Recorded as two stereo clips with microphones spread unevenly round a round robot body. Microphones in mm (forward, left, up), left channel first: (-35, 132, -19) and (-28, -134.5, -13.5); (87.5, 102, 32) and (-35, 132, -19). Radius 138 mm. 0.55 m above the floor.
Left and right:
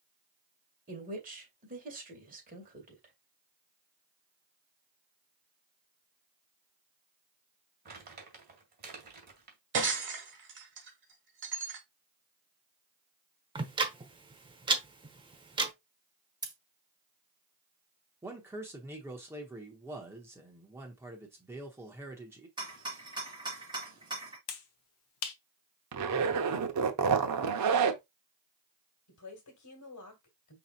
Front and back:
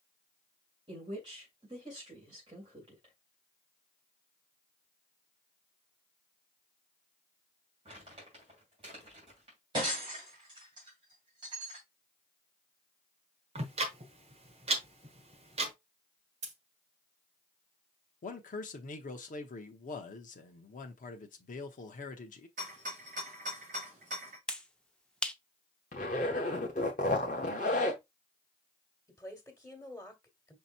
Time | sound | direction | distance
0.9 | a woman speaking | 145° right | 2 m
7.8 | crumpling | 145° right | 2 m
9.7 | breaking glass | 135° right | 1.8 m
13.6 | ticking | 160° right | 1.0 m
16.4 | scissors | 165° right | 3.5 m
18.2 | a man speaking | 10° right | 0.8 m
22.6 | a rattle | 165° right | 2.5 m
24.5 | a finger snap | 85° left | 0.9 m
25.9 | a zipper | 70° right | 0.8 m
29.1 | a woman speaking | 65° left | 1.6 m